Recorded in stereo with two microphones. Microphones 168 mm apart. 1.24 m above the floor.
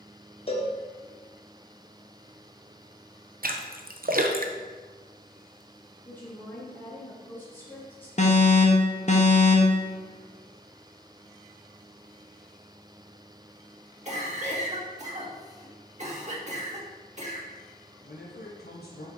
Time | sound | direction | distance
0.5 | a cowbell | 35° left (ahead or behind) | 0.9 m
3.4 | a splash | 65° right (ahead or behind) | 0.6 m
6.0 | a woman speaking | 15° left (ahead or behind) | 2 m
8.2 | an alarm | 45° left (ahead or behind) | 0.9 m
14.1 | a cough | 45° right (ahead or behind) | 1.7 m
18.0 | a man speaking | 80° left | 1.0 m